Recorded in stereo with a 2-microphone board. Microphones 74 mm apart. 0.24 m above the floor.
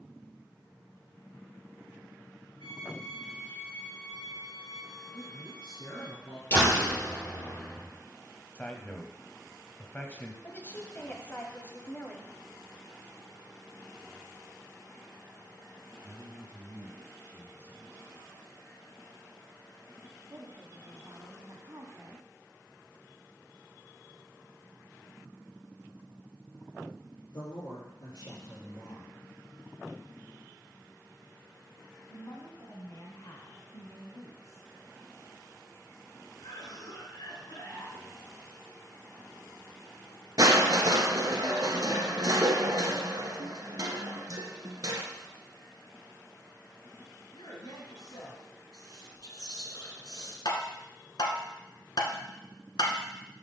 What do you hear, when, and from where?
2.6 s a violin: 70° left (ahead or behind), 4 m
5.1 s a man speaking: 20° left (ahead or behind), 3 m
6.5 s a door slam: 40° left (ahead or behind), 3.5 m
8.6 s a man speaking: 20° left (ahead or behind), 1.0 m
10.4 s a woman speaking: 25° left (ahead or behind), 1.2 m
16.0 s a man speaking: 30° right (ahead or behind), 1.2 m
20.3 s a woman speaking: 40° right (ahead or behind), 1.5 m
27.3 s a man speaking: 60° left (ahead or behind), 3.5 m
32.1 s a woman speaking: 45° left (ahead or behind), 1.9 m
36.4 s a cough: 65° left (ahead or behind), 3 m
40.4 s crushing: 60° right (ahead or behind), 1.2 m
47.3 s a man speaking: 70° left (ahead or behind), 4 m
48.7 s whispering: 55° left (ahead or behind), 2.5 m
50.5 s tapping: 70° left (ahead or behind), 1.1 m